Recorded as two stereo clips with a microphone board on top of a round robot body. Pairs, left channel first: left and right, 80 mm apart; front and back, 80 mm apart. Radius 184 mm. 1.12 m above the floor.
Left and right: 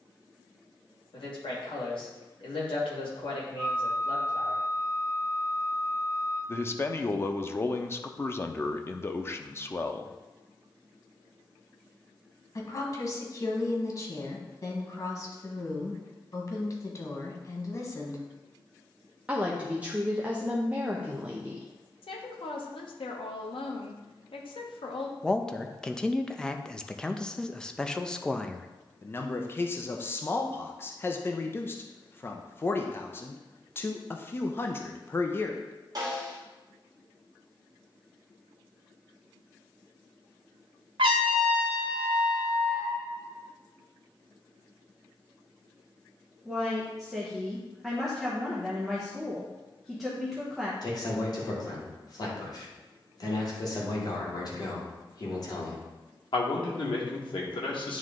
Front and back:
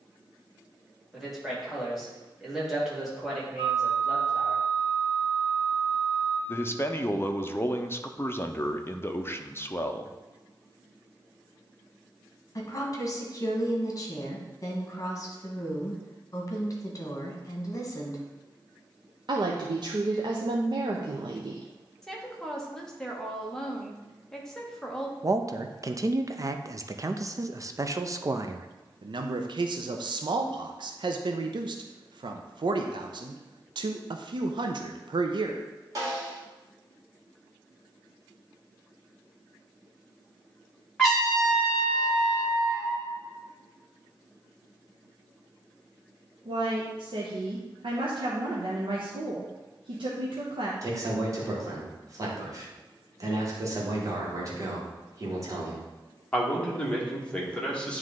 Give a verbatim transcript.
With its bright colors, it lived up to those poetic names of Bloodflower. The Hispaniola was rolling scuppers under in the ocean swell. I propped her securely in the chair, then crossed the room, opened the door, and listened. I like to be treated as an American lady. Santa Claus lives there all alone, except for old Walter continued to act as the Countess's special squire. The number of cases of smallpox has been reduced from forty thousand to a few hundred per year. Why, said he, I must have one of them in my school. He took me to a class. Take subway to Brooklyn, Flatbush. Then ask the subway guard where to go. He will tell you. I wanted to make him think that I suspected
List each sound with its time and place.
1.1 s a man speaking: 95° left, 2.5 m
3.6 s a flute: 170° left, 1.0 m
6.5 s a man speaking: 45° left, 0.8 m
12.6 s a woman speaking: 45° left, 1.7 m
19.3 s a woman speaking: 160° right, 0.8 m
22.0 s a woman speaking: 85° left, 1.1 m
25.2 s a man speaking: 170° left, 0.8 m
29.0 s a man speaking: 155° left, 0.6 m
36.0 s a snare drum: 135° right, 1.4 m
41.0 s a trumpet: 85° right, 1.0 m
46.5 s a woman speaking: straight behind, 1.0 m
50.8 s a man speaking: 130° left, 2.0 m
56.3 s a man speaking: 75° left, 1.9 m